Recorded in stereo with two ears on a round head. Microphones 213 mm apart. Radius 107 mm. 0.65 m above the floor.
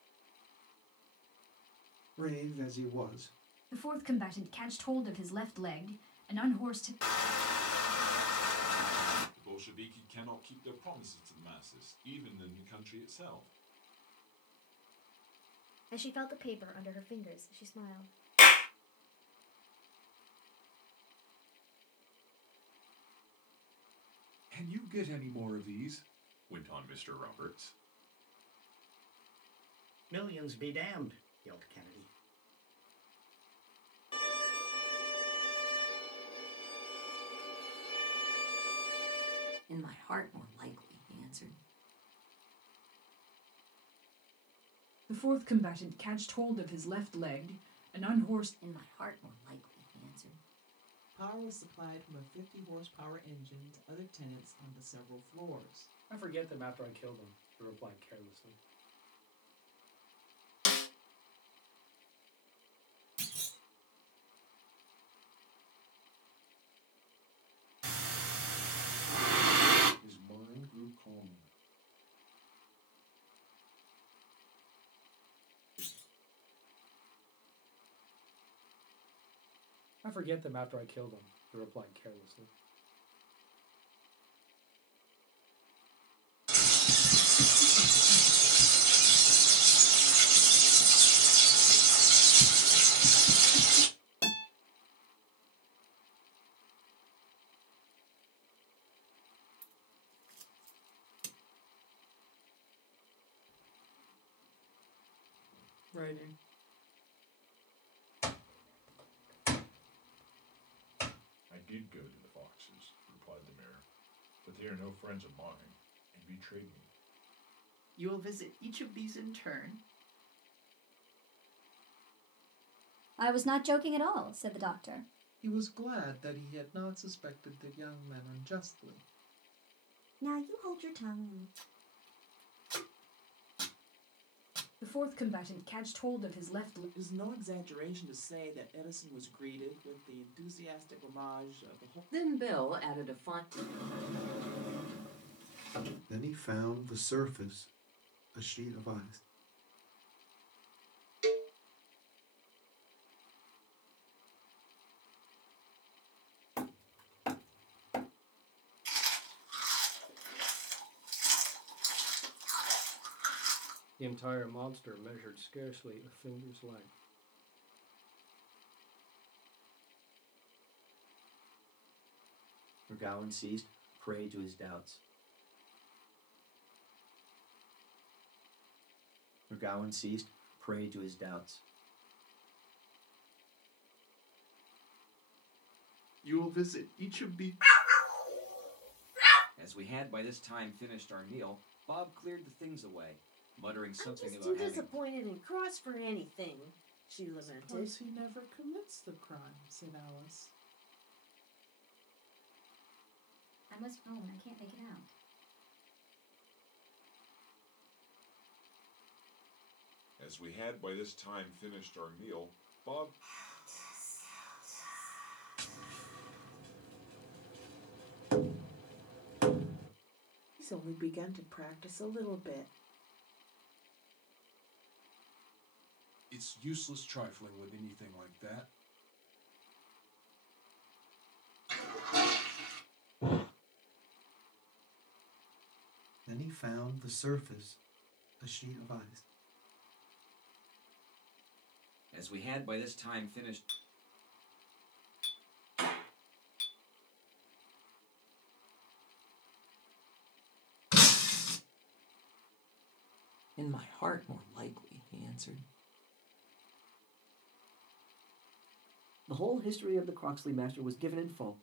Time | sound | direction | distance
2.2 | a man speaking | 30° left (ahead or behind) | 1.4 m
3.7 | a woman speaking | 10° left (ahead or behind) | 1.7 m
7.0 | crushing | 70° left (ahead or behind) | 0.7 m
9.4 | a man speaking | 30° right (ahead or behind) | 1.4 m
15.9 | a woman speaking | 35° left (ahead or behind) | 0.7 m
18.4 | a clap | 35° left (ahead or behind) | 0.5 m
24.5 | a man speaking | 40° right (ahead or behind) | 0.8 m
30.1 | a man speaking | 60° right (ahead or behind) | 1.2 m
34.1 | a violin | 25° left (ahead or behind) | 0.7 m
39.7 | a woman speaking | 45° right (ahead or behind) | 1.3 m
45.1 | a woman speaking | 15° right (ahead or behind) | 0.9 m
48.6 | a woman speaking | 65° right (ahead or behind) | 1.3 m
51.1 | a woman speaking | 45° right (ahead or behind) | 1.1 m
56.1 | a man speaking | centre (ahead or behind) | 1.4 m
60.6 | a snare drum | 50° left (ahead or behind) | 0.6 m
63.2 | a clunk | 55° right (ahead or behind) | 1.7 m
67.8 | breathing | 60° right (ahead or behind) | 1.7 m
70.0 | a man speaking | 30° right (ahead or behind) | 1.0 m
75.8 | a clunk | 55° left (ahead or behind) | 0.8 m
80.0 | a man speaking | 20° right (ahead or behind) | 0.6 m
86.5 | a bird | 80° right | 1.4 m
94.2 | a guitar | 10° left (ahead or behind) | 1.4 m
99.6 | scissors | 60° right (ahead or behind) | 1.2 m
103.5 | writing | 45° left (ahead or behind) | 0.6 m
108.2 | an alarm clock | 10° left (ahead or behind) | 1.3 m
111.5 | a man speaking | 25° right (ahead or behind) | 1.2 m
118.0 | a man speaking | 50° right (ahead or behind) | 1.0 m
123.2 | a woman speaking | 20° right (ahead or behind) | 0.6 m
125.4 | a woman speaking | 35° right (ahead or behind) | 0.8 m
130.2 | a woman speaking | 40° right (ahead or behind) | 0.8 m
131.6 | tape being pulled | 20° right (ahead or behind) | 1.0 m
134.8 | a woman speaking | 15° left (ahead or behind) | 0.7 m
136.9 | a woman speaking | 50° right (ahead or behind) | 1.1 m
142.1 | a woman speaking | 40° right (ahead or behind) | 1.3 m
143.5 | a sliding door | 35° right (ahead or behind) | 1.2 m
146.1 | a man speaking | 50° right (ahead or behind) | 1.6 m
151.2 | a cowbell | 45° right (ahead or behind) | 1.0 m
156.6 | hammering | 15° left (ahead or behind) | 1.4 m
158.8 | chewing | 30° right (ahead or behind) | 1.8 m
164.0 | a man speaking | 5° right (ahead or behind) | 0.6 m
172.9 | a man speaking | 20° right (ahead or behind) | 1.2 m
179.5 | a man speaking | 15° right (ahead or behind) | 0.8 m
186.2 | a man speaking | 45° left (ahead or behind) | 0.9 m
187.6 | an explosion | 50° left (ahead or behind) | 0.7 m
189.6 | a man speaking | 45° right (ahead or behind) | 0.9 m
194.0 | a woman speaking | 15° left (ahead or behind) | 1.1 m
197.4 | a woman speaking | 30° right (ahead or behind) | 0.8 m
203.7 | a woman speaking | 35° right (ahead or behind) | 1.3 m
210.2 | a man speaking | 25° left (ahead or behind) | 0.7 m
213.2 | whispering | 5° right (ahead or behind) | 0.7 m
215.6 | tapping | 35° right (ahead or behind) | 1.6 m
220.6 | a woman speaking | 10° left (ahead or behind) | 1.1 m
226.3 | a man speaking | 25° right (ahead or behind) | 1.1 m
231.7 | a toilet flushing | 75° right (ahead or behind) | 1.5 m
233.2 | a thud | 25° left (ahead or behind) | 0.5 m
236.3 | a man speaking | 60° right (ahead or behind) | 1.6 m
242.1 | a man speaking | 25° right (ahead or behind) | 1.2 m
243.7 | a clink | 35° left (ahead or behind) | 0.7 m
245.8 | a gunshot | 80° right | 1.1 m
250.9 | breaking glass | 80° left | 1.0 m
253.6 | a woman speaking | 20° left (ahead or behind) | 0.5 m
259.3 | a man speaking | 25° right (ahead or behind) | 0.6 m